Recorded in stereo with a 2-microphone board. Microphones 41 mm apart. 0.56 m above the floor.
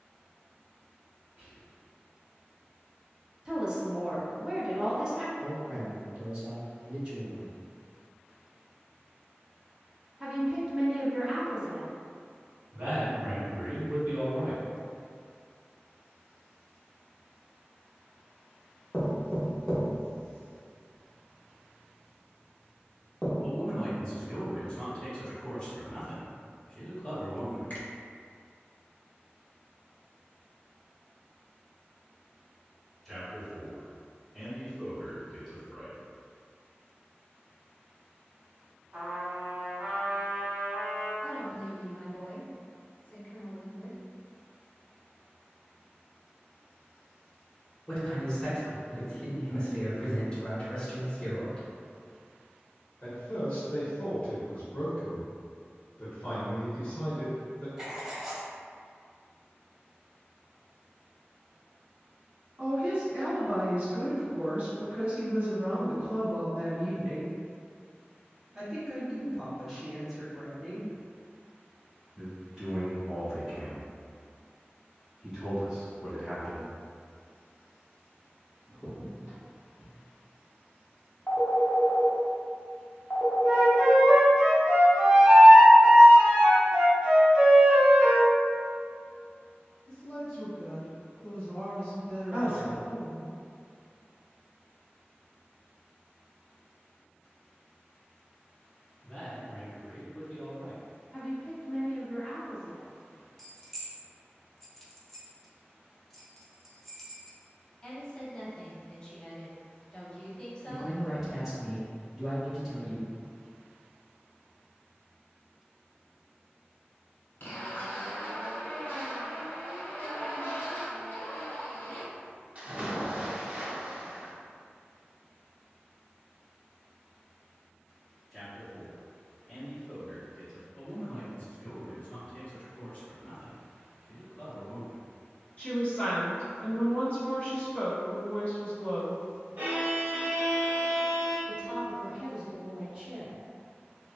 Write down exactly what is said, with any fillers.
Tell us more. Where did all this happen? Bullcrap.toza lichungon. Have you picked many of your apples yet? That, Graham agreed, would be all right. A woman like Missus Gilroy does not take such a course for nothing. She's a clever woman. Chapter four. Andy Foger Gets a Fright. I don't believe you, my boy, said Colonel Winwood. What kind of spectacle would its hidden hemisphere present to our terrestrial spheroid? At first they thought it was broken, but finally decided that... Oh, his alibi is good, of course, because he was around the club all that evening. I think I do, Papa, she answered brightly. They're doing all they can. He told us what had happened. His legs were good. Closar isn't the... Alpha! Oh. That, Graham agreed, would be all right. Have you picked many of your apples yet? Anne said nothing, then she added, "Don't you think so?" You're quite right to ask me. Do I need to tell you? Chapter four. Andy Foger Gets a Fright. A woman like Missus Gilroy does not take such a course for nothing. She's a clever woman. She was silent, and when once more she spoke, her voice was low. The top of her head is a little like Chip.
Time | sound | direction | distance
1.4 | whispering | 40° right (ahead or behind) | 1.6 m
3.5 | a woman speaking | 20° right (ahead or behind) | 0.7 m
5.4 | a man speaking | 30° right (ahead or behind) | 0.9 m
10.2 | a woman speaking | 20° right (ahead or behind) | 0.7 m
12.7 | a man speaking | 45° right (ahead or behind) | 1.3 m
18.9 | knocking | 15° left (ahead or behind) | 0.7 m
23.4 | a man speaking | 20° left (ahead or behind) | 1.1 m
27.7 | a finger snap | 40° left (ahead or behind) | 1.2 m
33.0 | a man speaking | 5° left (ahead or behind) | 1.5 m
38.9 | a trumpet | 35° right (ahead or behind) | 1.6 m
41.2 | a woman speaking | 40° left (ahead or behind) | 1.0 m
47.9 | a man speaking | 20° left (ahead or behind) | 1.5 m
53.0 | a man speaking | 35° left (ahead or behind) | 0.8 m
57.8 | writing | 10° right (ahead or behind) | 0.6 m
62.6 | a woman speaking | 40° right (ahead or behind) | 1.3 m
68.5 | a woman speaking | 10° right (ahead or behind) | 1.0 m
72.2 | a man speaking | 5° right (ahead or behind) | 1.7 m
78.7 | a crack | 35° right (ahead or behind) | 1.8 m
81.3 | a phone ringing | 15° left (ahead or behind) | 0.7 m
83.5 | a flute | 35° right (ahead or behind) | 1.8 m
89.9 | a woman speaking | 20° left (ahead or behind) | 1.4 m
92.3 | a man speaking | 35° right (ahead or behind) | 1.5 m
99.0 | a man speaking | 15° left (ahead or behind) | 1.8 m
101.1 | a woman speaking | centre (ahead or behind) | 1.1 m
103.4 | keys jangling | 5° left (ahead or behind) | 0.5 m
107.8 | a woman speaking | 20° left (ahead or behind) | 0.7 m
110.7 | a man speaking | 10° right (ahead or behind) | 1.1 m
117.4 | a zipper | 55° left (ahead or behind) | 0.9 m
122.5 | a splash | 40° right (ahead or behind) | 0.7 m
128.3 | a man speaking | centre (ahead or behind) | 1.0 m
130.8 | a man speaking | 35° left (ahead or behind) | 1.3 m
135.6 | a woman speaking | 30° left (ahead or behind) | 1.3 m
139.6 | a violin | 50° right (ahead or behind) | 0.9 m
141.5 | a woman speaking | 20° right (ahead or behind) | 1.2 m